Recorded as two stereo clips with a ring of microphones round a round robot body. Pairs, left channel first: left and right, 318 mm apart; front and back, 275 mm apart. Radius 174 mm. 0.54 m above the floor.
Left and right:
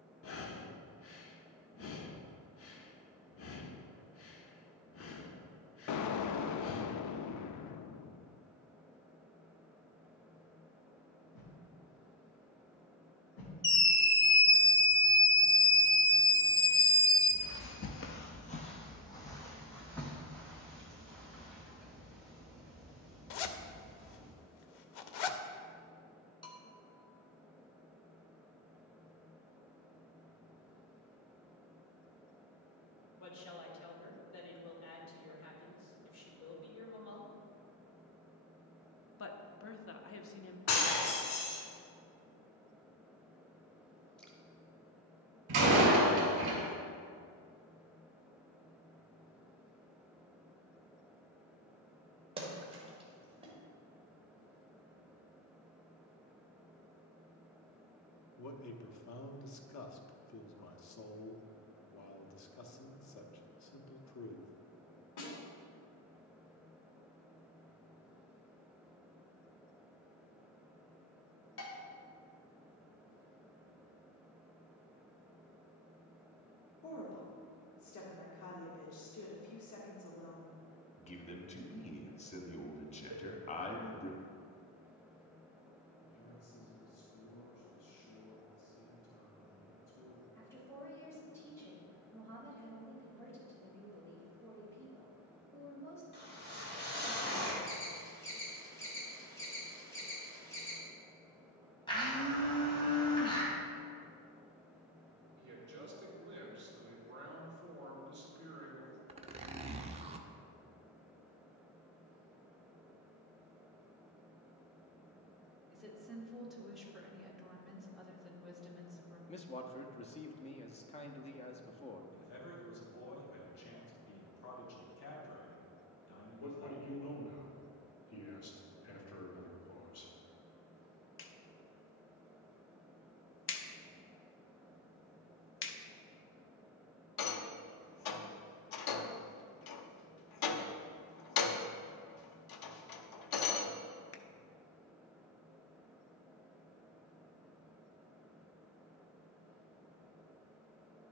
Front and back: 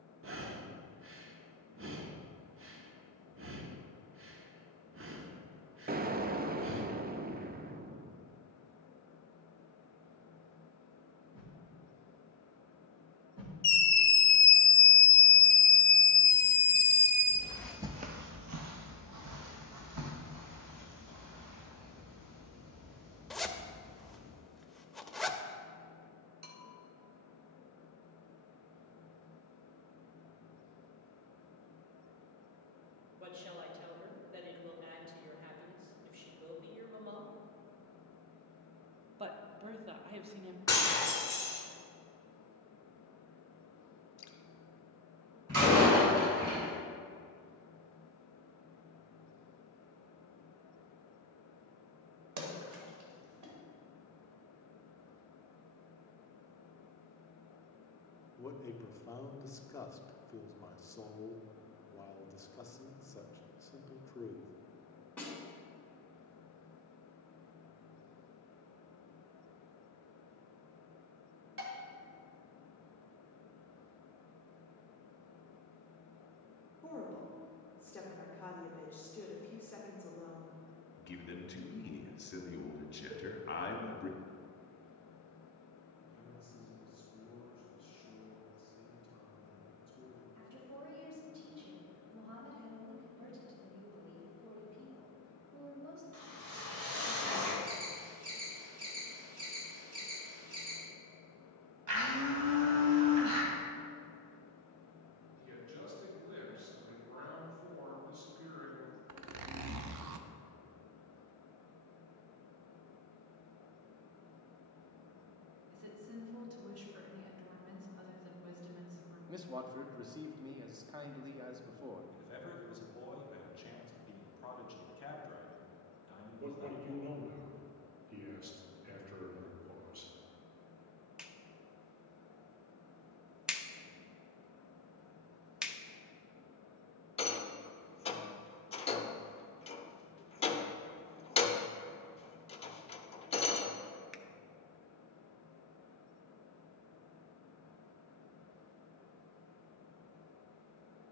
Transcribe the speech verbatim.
What shall I tell her? That it will add to your happiness if she will be your mamma? But, Bertha, I have seen him. What a profound disgust fills my soul while discussing such simple truth. Horrible. Stepan Arkadyevitch stood a few seconds alone. "Give them to me," said the old enchanter. "I will bring..." Paroxysm scourged the shore at the same time. After four years of teaching, Muhammad had only converted to the new belief forty people, who were most... He had just a glimpse of a brown form disappearing over... Is it sinful to wish for any adornments other than wisdom and supreme... Miss Watford received me as kindly as before. And if ever there was a boy who had a chance of being a prodigy of cab driving, Diamond was that... What might you know now? He asked after another pause.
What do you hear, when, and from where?
0.2 s breathing: 135° left, 0.8 m
5.9 s an explosion: 120° left, 0.5 m
11.3 s a whoosh: 110° left, 3 m
13.6 s a scream: 25° left, 0.7 m
17.3 s footsteps: 50° left, 0.7 m; by 24.3 s straight behind, 5.5 m
23.3 s a zipper: 90° left, 0.6 m
26.4 s a bell: 155° left, 1.1 m
33.2 s a woman speaking: 125° left, 2 m
39.2 s a woman speaking: 120° left, 0.9 m
40.7 s breaking glass: 80° left, 1.9 m
44.2 s dripping: 5° left, 0.6 m
45.5 s a door slam: 120° right, 3 m
52.4 s a splash: 165° right, 1.7 m
58.4 s a man speaking: 80° left, 1.0 m
65.2 s a snare drum: 85° left, 3.5 m
71.6 s dishes clattering: 140° left, 1.6 m
76.8 s a woman speaking: 80° left, 2.0 m
81.0 s a man speaking: 30° left, 1.1 m
83.1 s a cowbell: 120° right, 2 m
86.0 s a man speaking: 70° left, 3 m
90.3 s a woman speaking: 170° left, 3.5 m
96.1 s a whoosh: 150° left, 2.5 m
97.6 s an alarm: 170° left, 3 m
101.9 s a blender: 165° left, 2 m
105.4 s a man speaking: 145° right, 3 m
109.1 s a zipper: 160° right, 0.5 m
115.7 s a woman speaking: straight behind, 1.8 m
119.3 s a man speaking: 125° left, 0.8 m
122.1 s a man speaking: 70° left, 3 m
126.4 s a man speaking: 125° left, 1.7 m
131.2 s a clap: 95° left, 0.8 m
137.2 s a rattle: 70° left, 0.8 m
144.1 s a finger snap: 90° left, 0.6 m